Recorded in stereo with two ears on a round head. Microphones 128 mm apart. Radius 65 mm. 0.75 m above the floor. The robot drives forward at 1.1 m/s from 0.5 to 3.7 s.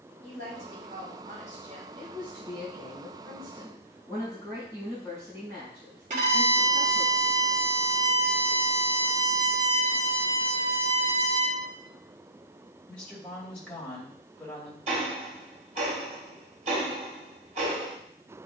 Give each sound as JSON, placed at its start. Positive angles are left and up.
{"t": 0.2, "sound": "a woman speaking", "side_deg": -70, "distance_m": 4.5}
{"t": 2.0, "sound": "a woman speaking", "side_deg": -35, "distance_m": 3.5}
{"t": 6.1, "sound": "a violin", "side_deg": -60, "distance_m": 2.0}
{"t": 12.9, "sound": "a woman speaking", "side_deg": 10, "distance_m": 3.0}
{"t": 14.9, "sound": "ticking", "side_deg": -55, "distance_m": 3.0}